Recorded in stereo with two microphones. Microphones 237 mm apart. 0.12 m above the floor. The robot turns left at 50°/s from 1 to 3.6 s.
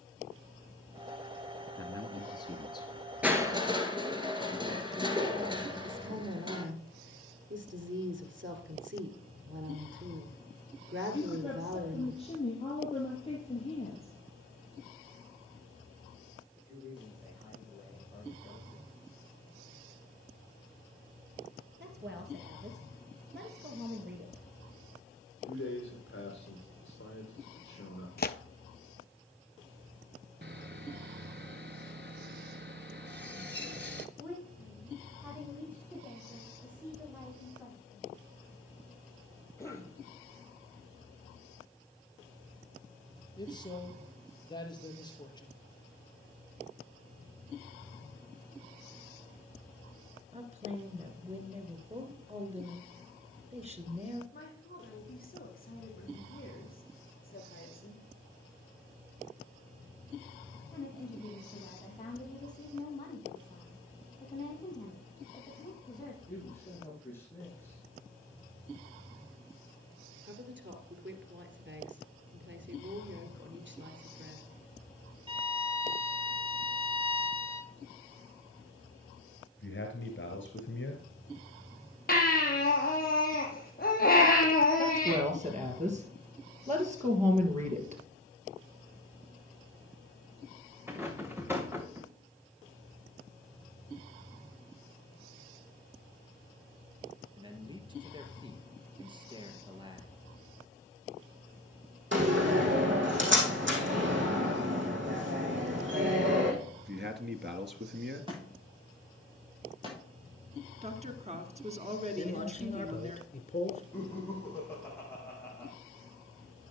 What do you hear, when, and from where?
1.8 s a man speaking: 15° left (ahead or behind), 1.1 m; by 2.9 s 20° left (ahead or behind), 1.1 m
3.2 s crushing: 5° right (ahead or behind), 1.8 m; by 6.7 s 20° right (ahead or behind), 1.8 m
5.8 s a woman speaking: 55° right (ahead or behind), 2.5 m
11.1 s a woman speaking: 25° left (ahead or behind), 2.5 m
16.6 s a man speaking: 5° right (ahead or behind), 5.5 m
21.8 s a woman speaking: 45° right (ahead or behind), 3 m
25.4 s a man speaking: 55° left (ahead or behind), 4 m
28.2 s tearing paper: 45° left (ahead or behind), 0.5 m
30.4 s sawing: 45° right (ahead or behind), 0.9 m
34.2 s a woman speaking: 5° right (ahead or behind), 7.5 m
39.6 s a cough: 10° left (ahead or behind), 3 m
43.4 s a man speaking: 20° left (ahead or behind), 2.5 m
50.3 s a woman speaking: 25° right (ahead or behind), 1.7 m
54.3 s a woman speaking: 40° left (ahead or behind), 4.5 m
60.7 s a woman speaking: 15° left (ahead or behind), 5 m
66.3 s a man speaking: 10° left (ahead or behind), 6 m
70.2 s a woman speaking: 50° right (ahead or behind), 2 m
75.3 s a violin: 25° right (ahead or behind), 1.0 m
79.6 s a man speaking: 55° left (ahead or behind), 1.8 m
82.1 s a baby crying: 40° left (ahead or behind), 3 m
84.8 s a woman speaking: 30° right (ahead or behind), 3 m
90.9 s a rattle: 10° right (ahead or behind), 2 m
97.4 s a man speaking: 20° right (ahead or behind), 2 m
102.1 s a door slam: 50° right (ahead or behind), 3.5 m
106.8 s a man speaking: 45° right (ahead or behind), 1.7 m
108.3 s a thud: 20° right (ahead or behind), 7 m
110.8 s a woman speaking: 30° right (ahead or behind), 1.4 m
112.2 s a man speaking: 30° left (ahead or behind), 1.3 m
113.9 s laughter: 10° left (ahead or behind), 5.5 m